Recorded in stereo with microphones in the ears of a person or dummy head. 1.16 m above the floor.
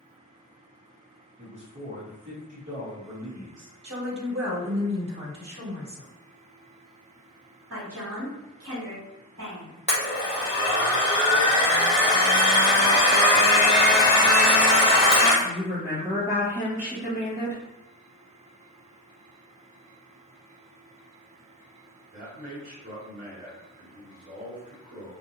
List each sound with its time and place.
1.4 s a man speaking: 50° right (ahead or behind), 0.9 m
3.8 s a woman speaking: 65° right (ahead or behind), 1.2 m
7.7 s a woman speaking: 70° right (ahead or behind), 1.0 m
9.9 s a blender: 10° right (ahead or behind), 0.7 m
15.4 s a woman speaking: 15° right (ahead or behind), 0.7 m
22.1 s a man speaking: 45° right (ahead or behind), 1.3 m